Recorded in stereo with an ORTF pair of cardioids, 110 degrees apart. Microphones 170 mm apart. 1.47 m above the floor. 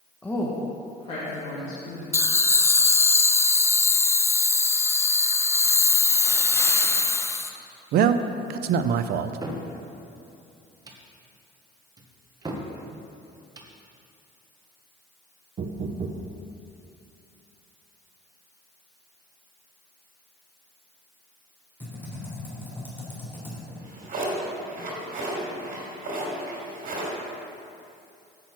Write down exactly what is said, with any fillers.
Oh, cried the boy sweetly. Well, that's not my fault.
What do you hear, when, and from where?
0.2 s a woman speaking: 5° left, 1.1 m; by 2.0 s 45° left, 3.5 m
2.1 s laughter: 15° left, 0.9 m
7.9 s a man speaking: 70° right, 0.5 m
9.4 s a cupboard door: 25° right, 1.2 m
15.6 s knocking: 40° right, 0.7 m
21.8 s typing on a keyboard: 15° left, 3.5 m
23.7 s a drawer: 55° right, 2.5 m